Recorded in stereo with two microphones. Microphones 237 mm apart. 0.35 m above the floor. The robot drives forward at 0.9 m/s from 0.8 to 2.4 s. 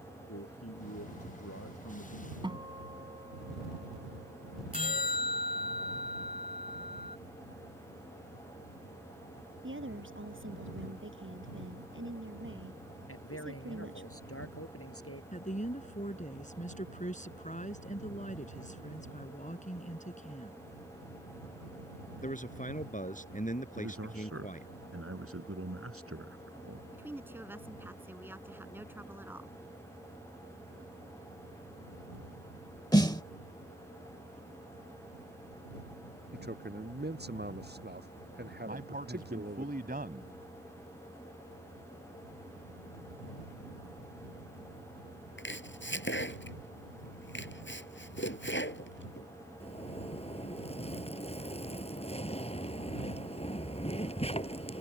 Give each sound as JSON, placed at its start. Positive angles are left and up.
{"t": 0.3, "sound": "a man speaking", "side_deg": 80}
{"t": 2.4, "sound": "a guitar", "side_deg": -20}
{"t": 4.7, "sound": "a bell", "side_deg": 35}
{"t": 9.6, "sound": "a woman speaking", "side_deg": -55}
{"t": 13.1, "sound": "a man speaking", "side_deg": 70}
{"t": 15.3, "sound": "a woman speaking", "side_deg": 30}
{"t": 22.2, "sound": "a man speaking", "side_deg": 35}
{"t": 23.8, "sound": "a man speaking", "side_deg": -70}
{"t": 26.9, "sound": "a woman speaking", "side_deg": -10}
{"t": 32.9, "sound": "a snare drum", "side_deg": 15}
{"t": 36.3, "sound": "a man speaking", "side_deg": -45}
{"t": 38.7, "sound": "a man speaking", "side_deg": -40}
{"t": 45.4, "sound": "chopping", "side_deg": 50}
{"t": 49.6, "sound": "a zipper", "side_deg": 25}